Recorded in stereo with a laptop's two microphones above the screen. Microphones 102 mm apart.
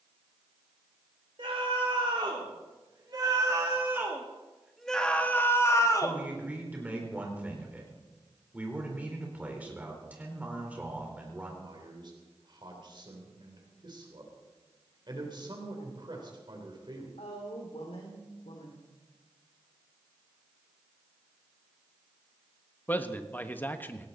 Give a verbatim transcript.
So we agreed to make one thing of it. We were to meet at a place about ten miles off and run. Hires Hodgson and Hislop, and am somewhat impressed by their favor. Oh, woman, woman. President by his action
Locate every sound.
1.4 s a scream: 60° right (ahead or behind), 3.5 m; by 6.2 s 40° left (ahead or behind), 2.5 m
6.0 s a man speaking: 15° right (ahead or behind), 4 m
11.6 s a man speaking: 50° right (ahead or behind), 3.5 m
17.2 s a woman speaking: 75° left (ahead or behind), 2.5 m
22.9 s a man speaking: 20° left (ahead or behind), 1.3 m